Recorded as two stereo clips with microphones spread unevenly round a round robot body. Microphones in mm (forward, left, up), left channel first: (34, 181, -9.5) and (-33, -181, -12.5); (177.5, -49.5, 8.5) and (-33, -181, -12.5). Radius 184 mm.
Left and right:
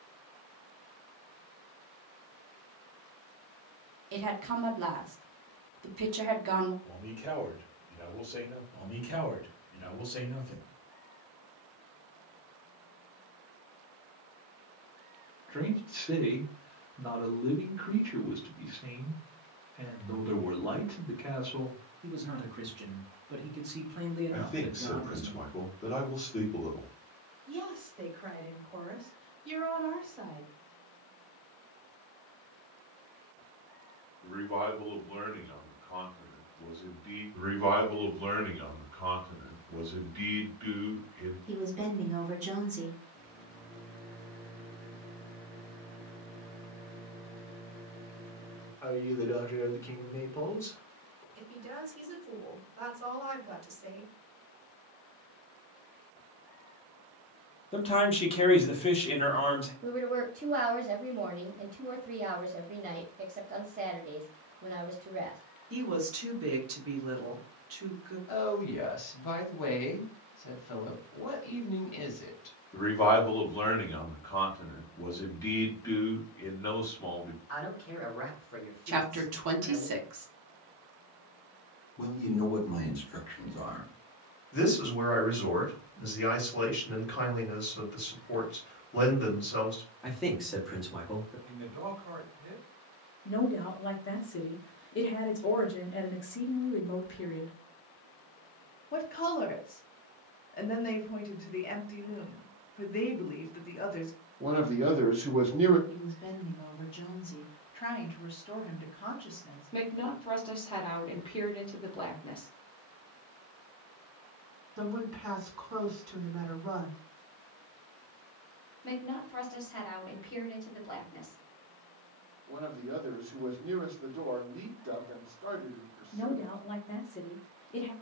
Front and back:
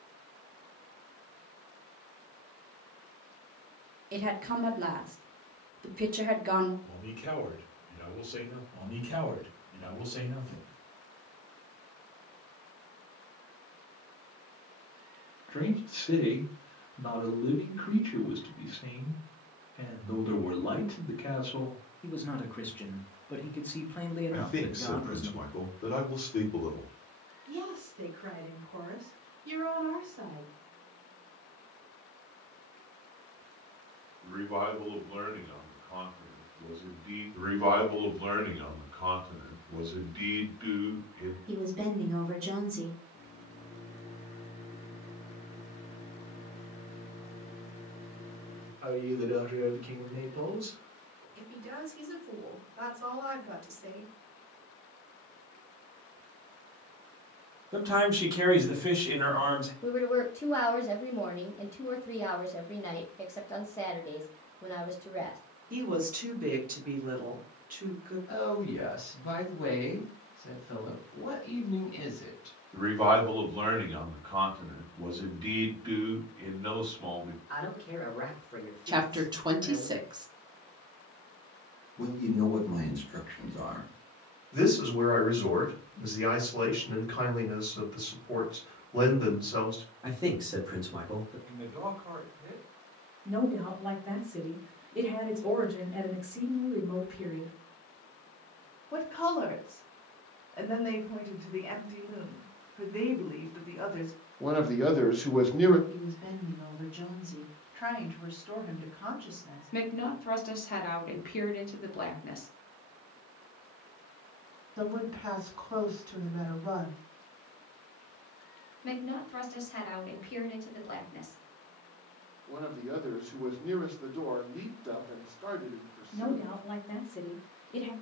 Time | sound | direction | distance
4.1 | a woman speaking | 110° right | 0.8 m
6.8 | a man speaking | 20° right | 1.2 m
8.7 | a man speaking | 85° left | 1.2 m
15.5 | a man speaking | 25° right | 0.9 m
22.0 | a man speaking | 55° right | 0.7 m
24.3 | a man speaking | 15° left | 1.3 m
27.5 | a woman speaking | 175° right | 1.3 m
34.2 | a man speaking | 145° left | 0.8 m
37.3 | a man speaking | 90° right | 1.7 m
41.5 | a woman speaking | 170° right | 1.6 m
43.1 | a microwave | 10° right | 0.6 m
48.8 | a man speaking | 160° left | 1.0 m
51.4 | a woman speaking | 165° right | 1.5 m
57.7 | a man speaking | 145° left | 0.7 m
59.8 | a woman speaking | 50° right | 0.7 m
65.7 | a woman speaking | 125° right | 1.0 m
68.3 | a woman speaking | 65° left | 0.9 m
72.7 | a man speaking | 155° left | 0.8 m
77.5 | a man speaking | 105° left | 1.5 m
78.9 | a woman speaking | 85° right | 0.8 m
82.0 | a man speaking | 90° left | 1.2 m
84.5 | a man speaking | 100° left | 1.2 m
90.0 | a man speaking | 170° left | 0.9 m
91.5 | a man speaking | 75° right | 1.6 m
93.2 | a woman speaking | 130° left | 0.8 m
98.9 | a woman speaking | 115° left | 0.6 m
104.4 | a man speaking | 70° right | 0.6 m
105.9 | a woman speaking | 140° left | 0.8 m
109.7 | a woman speaking | 15° left | 0.8 m
114.8 | a woman speaking | 80° right | 1.8 m
118.8 | a woman speaking | 5° left | 1.2 m
122.5 | a man speaking | 70° right | 1.2 m
126.1 | a woman speaking | 50° left | 0.6 m